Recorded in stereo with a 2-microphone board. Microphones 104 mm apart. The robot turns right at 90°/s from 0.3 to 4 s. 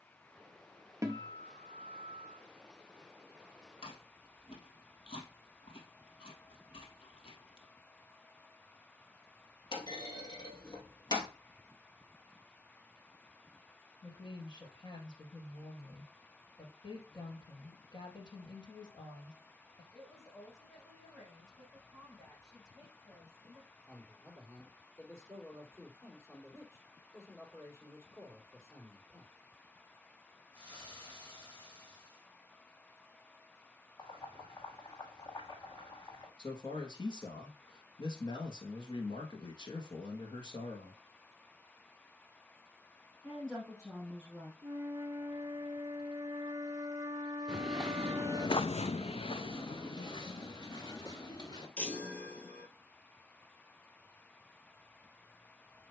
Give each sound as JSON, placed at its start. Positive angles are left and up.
{"t": 1.0, "sound": "a guitar", "azimuth_deg": -145, "distance_m": 0.8}
{"t": 3.8, "sound": "chewing", "side_deg": 60, "distance_m": 2.0}
{"t": 9.7, "sound": "a clunk", "side_deg": 45, "distance_m": 2.0}
{"t": 14.0, "sound": "a woman speaking", "side_deg": 45, "distance_m": 2.5}
{"t": 19.9, "sound": "a woman speaking", "side_deg": 0, "distance_m": 4.5}
{"t": 23.9, "sound": "a man speaking", "side_deg": 30, "distance_m": 3.5}
{"t": 30.5, "sound": "frying", "side_deg": 15, "distance_m": 5.0}
{"t": 34.0, "sound": "boiling", "side_deg": 40, "distance_m": 3.5}
{"t": 36.4, "sound": "a man speaking", "side_deg": 50, "distance_m": 1.9}
{"t": 43.2, "sound": "a woman speaking", "side_deg": -5, "distance_m": 4.0}
{"t": 44.6, "sound": "a flute", "side_deg": -35, "distance_m": 0.6}
{"t": 47.5, "sound": "footsteps", "side_deg": -5, "distance_m": 1.3}
{"t": 51.8, "sound": "a chime", "side_deg": 15, "distance_m": 0.7}